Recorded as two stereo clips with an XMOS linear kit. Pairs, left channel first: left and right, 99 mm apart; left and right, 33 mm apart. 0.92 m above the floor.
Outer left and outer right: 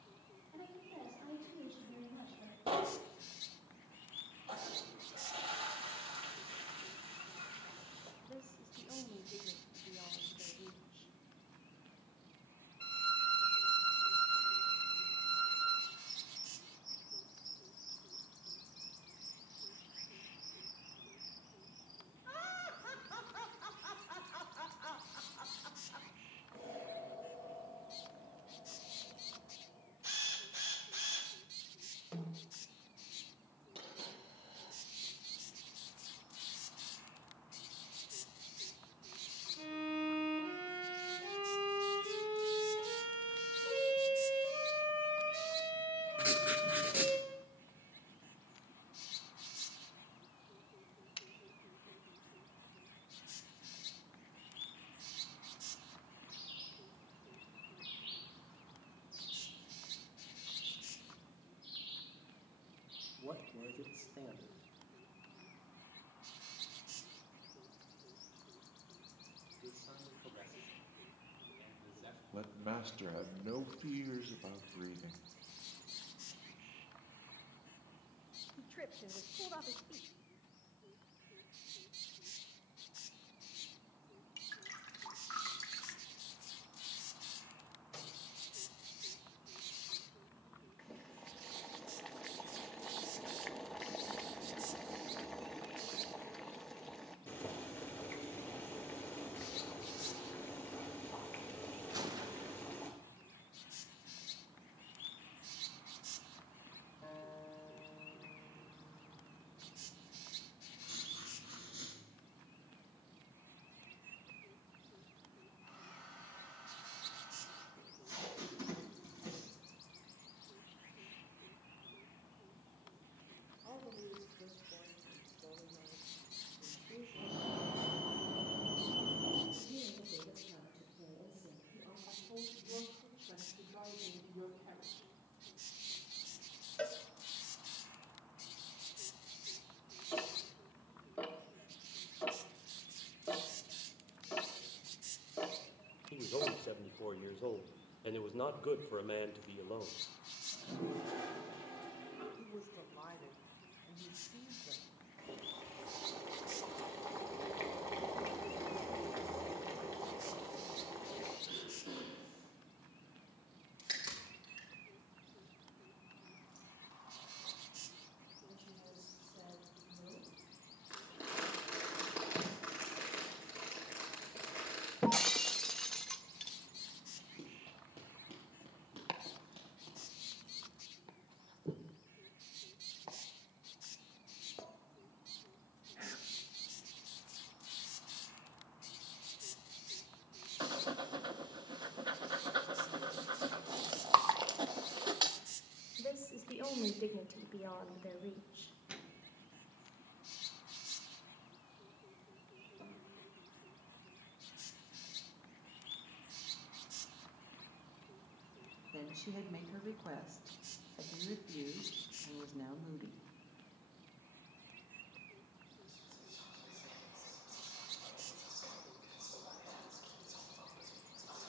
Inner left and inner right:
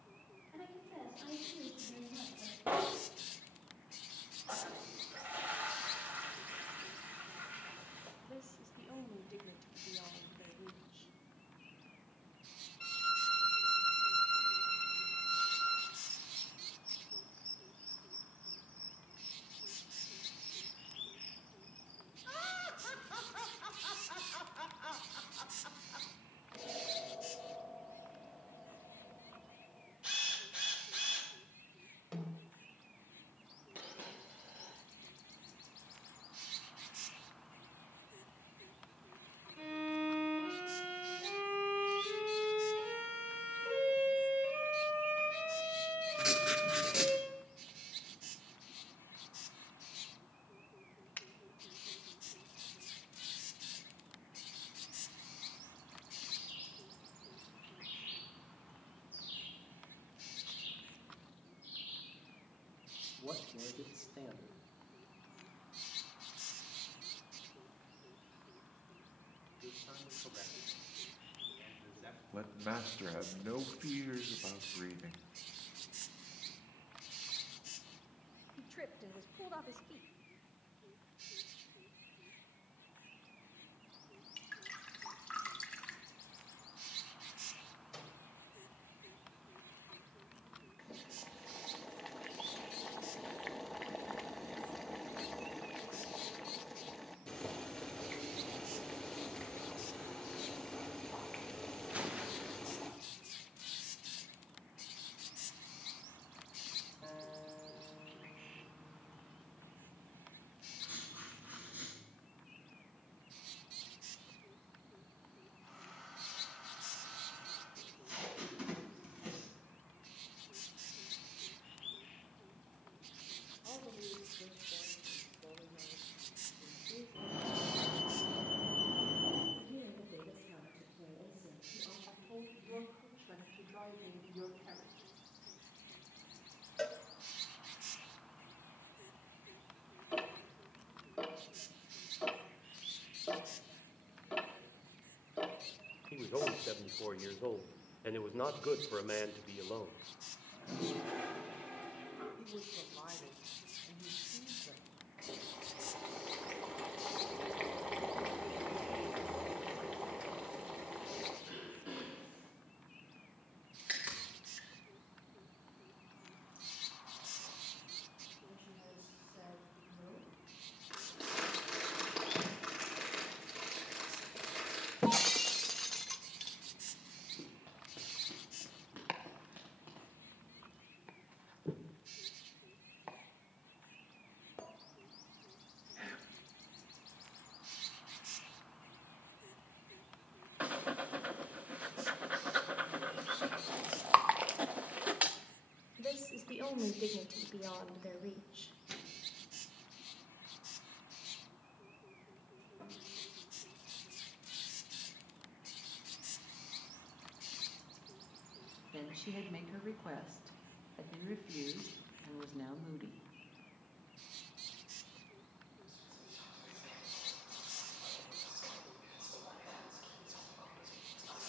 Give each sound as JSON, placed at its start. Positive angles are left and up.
{"t": 0.5, "sound": "a woman speaking", "side_deg": -55, "distance_m": 7.0}
{"t": 2.7, "sound": "knocking", "side_deg": -65, "distance_m": 1.3}
{"t": 4.5, "sound": "a toilet flushing", "side_deg": -70, "distance_m": 1.6}
{"t": 8.2, "sound": "a woman speaking", "side_deg": 10, "distance_m": 1.2}
{"t": 12.8, "sound": "a violin", "side_deg": 20, "distance_m": 1.4}
{"t": 16.0, "sound": "a bird", "side_deg": 40, "distance_m": 1.0}
{"t": 22.2, "sound": "laughter", "side_deg": 25, "distance_m": 1.7}
{"t": 26.5, "sound": "an explosion", "side_deg": -80, "distance_m": 7.5}
{"t": 30.0, "sound": "a drill", "side_deg": -30, "distance_m": 3.0}
{"t": 32.1, "sound": "a snare drum", "side_deg": 5, "distance_m": 3.0}
{"t": 33.8, "sound": "a dropped coin", "side_deg": -70, "distance_m": 7.0}
{"t": 39.6, "sound": "a violin", "side_deg": -55, "distance_m": 3.5}
{"t": 46.2, "sound": "writing", "side_deg": -15, "distance_m": 0.9}
{"t": 51.2, "sound": "a finger snap", "side_deg": 65, "distance_m": 0.6}
{"t": 56.3, "sound": "a bird", "side_deg": -60, "distance_m": 7.0}
{"t": 63.2, "sound": "a man speaking", "side_deg": -25, "distance_m": 1.4}
{"t": 69.6, "sound": "a man speaking", "side_deg": -65, "distance_m": 2.0}
{"t": 72.3, "sound": "a man speaking", "side_deg": -70, "distance_m": 1.0}
{"t": 78.6, "sound": "a woman speaking", "side_deg": 10, "distance_m": 0.6}
{"t": 84.4, "sound": "dripping", "side_deg": 30, "distance_m": 1.6}
{"t": 87.9, "sound": "a microwave", "side_deg": 5, "distance_m": 2.5}
{"t": 90.8, "sound": "boiling", "side_deg": 0, "distance_m": 0.6}
{"t": 97.3, "sound": "boiling", "side_deg": 15, "distance_m": 3.0}
{"t": 101.9, "sound": "a gunshot", "side_deg": -40, "distance_m": 0.8}
{"t": 107.0, "sound": "a guitar", "side_deg": 15, "distance_m": 1.9}
{"t": 110.8, "sound": "writing", "side_deg": -70, "distance_m": 5.5}
{"t": 115.6, "sound": "a hair dryer", "side_deg": -5, "distance_m": 6.5}
{"t": 117.8, "sound": "tape being pulled", "side_deg": -35, "distance_m": 5.0}
{"t": 123.6, "sound": "a woman speaking", "side_deg": -30, "distance_m": 2.5}
{"t": 127.2, "sound": "a fire alarm", "side_deg": -65, "distance_m": 4.5}
{"t": 129.5, "sound": "a woman speaking", "side_deg": -75, "distance_m": 3.0}
{"t": 132.1, "sound": "a woman speaking", "side_deg": -60, "distance_m": 2.5}
{"t": 136.8, "sound": "a cowbell", "side_deg": 15, "distance_m": 0.8}
{"t": 140.1, "sound": "ticking", "side_deg": 15, "distance_m": 1.1}
{"t": 146.1, "sound": "a man speaking", "side_deg": 65, "distance_m": 0.7}
{"t": 150.5, "sound": "a toilet flushing", "side_deg": -40, "distance_m": 6.5}
{"t": 152.4, "sound": "a woman speaking", "side_deg": 25, "distance_m": 1.3}
{"t": 155.2, "sound": "boiling", "side_deg": -35, "distance_m": 1.6}
{"t": 161.4, "sound": "throat clearing", "side_deg": -50, "distance_m": 3.5}
{"t": 163.8, "sound": "a crack", "side_deg": -50, "distance_m": 3.0}
{"t": 168.5, "sound": "a woman speaking", "side_deg": -80, "distance_m": 5.0}
{"t": 170.9, "sound": "crumpling", "side_deg": -20, "distance_m": 4.5}
{"t": 175.0, "sound": "breaking glass", "side_deg": 5, "distance_m": 0.6}
{"t": 177.4, "sound": "running footsteps", "side_deg": -65, "distance_m": 4.0}
{"t": 179.1, "sound": "chopping", "side_deg": -55, "distance_m": 0.9}
{"t": 184.6, "sound": "a clink", "side_deg": 30, "distance_m": 1.1}
{"t": 185.9, "sound": "whispering", "side_deg": -20, "distance_m": 1.5}
{"t": 190.6, "sound": "breathing", "side_deg": -45, "distance_m": 0.6}
{"t": 196.0, "sound": "a woman speaking", "side_deg": 25, "distance_m": 1.2}
{"t": 198.9, "sound": "a microwave", "side_deg": -10, "distance_m": 0.5}
{"t": 202.8, "sound": "a guitar", "side_deg": -70, "distance_m": 4.5}
{"t": 208.9, "sound": "a woman speaking", "side_deg": -30, "distance_m": 1.5}
{"t": 215.9, "sound": "whispering", "side_deg": -35, "distance_m": 4.5}